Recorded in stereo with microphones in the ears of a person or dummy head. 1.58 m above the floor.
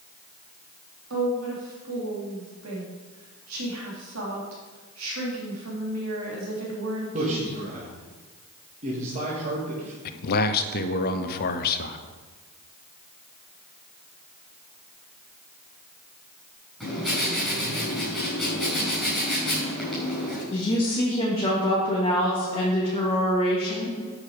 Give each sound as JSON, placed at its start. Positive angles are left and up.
{"t": 1.1, "sound": "a woman speaking", "side_deg": -85, "distance_m": 3.0}
{"t": 7.1, "sound": "a man speaking", "side_deg": -45, "distance_m": 2.0}
{"t": 10.1, "sound": "a man speaking", "side_deg": 50, "distance_m": 0.8}
{"t": 16.8, "sound": "writing", "side_deg": 5, "distance_m": 5.0}
{"t": 20.5, "sound": "a woman speaking", "side_deg": 30, "distance_m": 2.0}